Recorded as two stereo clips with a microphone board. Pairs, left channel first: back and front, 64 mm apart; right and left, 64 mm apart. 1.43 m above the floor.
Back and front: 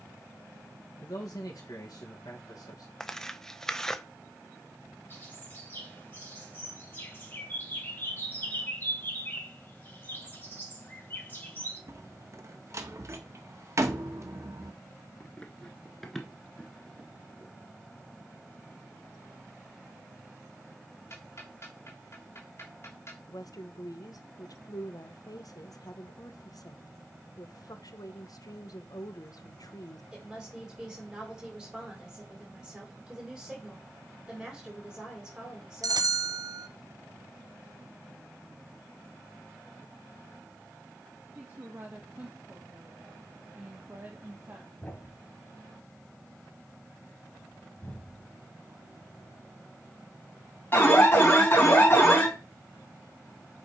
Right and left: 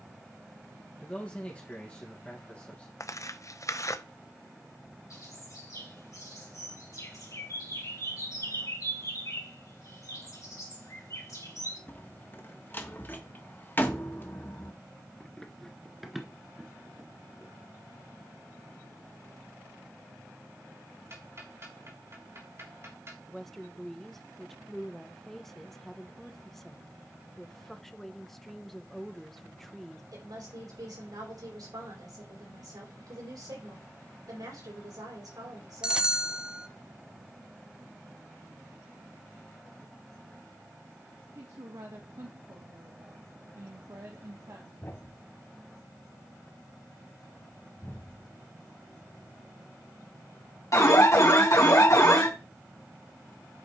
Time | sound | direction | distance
1.0 | a man speaking | 160° right | 2 m
3.0 | tearing paper | 100° right | 0.5 m
5.1 | a bird | 125° right | 3 m
11.9 | a door slam | 35° right | 1.1 m
15.2 | running footsteps | 150° right | 1.5 m
21.1 | ticking | 130° left | 3 m
23.3 | a woman speaking | 175° right | 0.8 m
30.1 | a woman speaking | 80° left | 4 m
35.8 | a bell | 15° left | 0.6 m
41.4 | a woman speaking | 55° left | 1.4 m
44.8 | a thud | 115° right | 1.8 m
50.7 | an alarm | 125° right | 2.5 m